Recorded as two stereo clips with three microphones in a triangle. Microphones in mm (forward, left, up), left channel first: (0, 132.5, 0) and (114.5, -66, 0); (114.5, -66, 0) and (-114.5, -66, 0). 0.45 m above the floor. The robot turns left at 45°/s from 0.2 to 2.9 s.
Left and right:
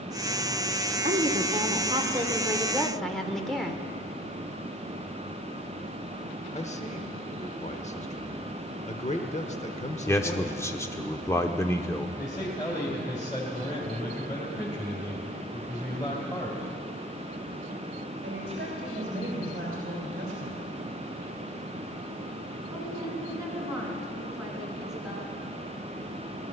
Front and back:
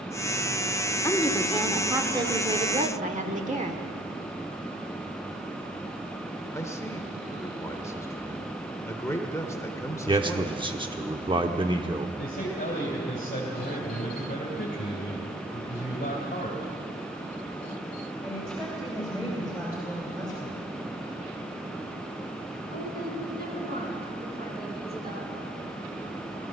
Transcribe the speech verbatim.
I'm using an attack filter braided dress that I have in the garret. I see, replied Sister. A great vest that comes Yes, in little sister, replied Benito. They say Ellie and his side story will make a better picture than me, because you're not hard. I expect it was made in his last will and testament. Oh, then never mind, replied Lady Isabella.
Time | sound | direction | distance
1.0 | a woman speaking | 70° right | 1.3 m
6.5 | a man speaking | 70° left | 1.0 m
10.1 | a man speaking | 175° left | 0.7 m
12.2 | a man speaking | 50° left | 2.5 m
18.2 | a woman speaking | 100° right | 3 m
22.7 | a woman speaking | 135° right | 3.5 m